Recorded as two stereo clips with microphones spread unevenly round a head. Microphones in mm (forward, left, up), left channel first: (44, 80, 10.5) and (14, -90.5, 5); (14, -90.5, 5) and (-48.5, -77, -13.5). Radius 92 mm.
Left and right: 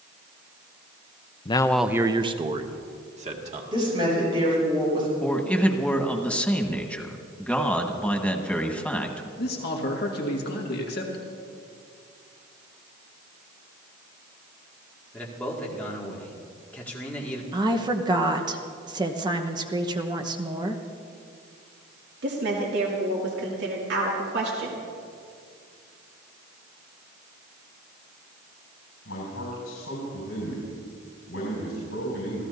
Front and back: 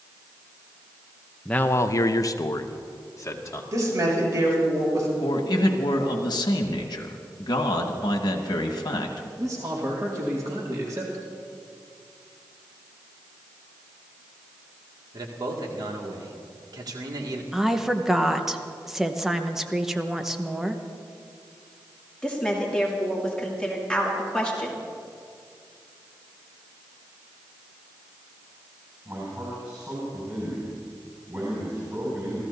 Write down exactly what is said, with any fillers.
Now I'll hear your story, said Tongue. This method therefore was For if it were of the same nature, God by that very fact This offer Hercules gladly accepted. But if both had gone away, Katerina even... I forgot, said Simon Screecher once more. This method therefore was considered out of the question. My heart sunk within me when I was broken in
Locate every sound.
1.4 s a man speaking: 85° left, 0.6 m; by 3.6 s 50° right, 2.5 m
3.7 s a woman speaking: 165° right, 6.5 m
5.2 s a man speaking: 5° right, 1.5 m
9.4 s a man speaking: 115° left, 1.9 m
15.1 s a man speaking: 165° left, 2 m
17.5 s a woman speaking: 140° right, 0.9 m
22.2 s a woman speaking: 95° right, 2.5 m
29.1 s a man speaking: 100° left, 5.5 m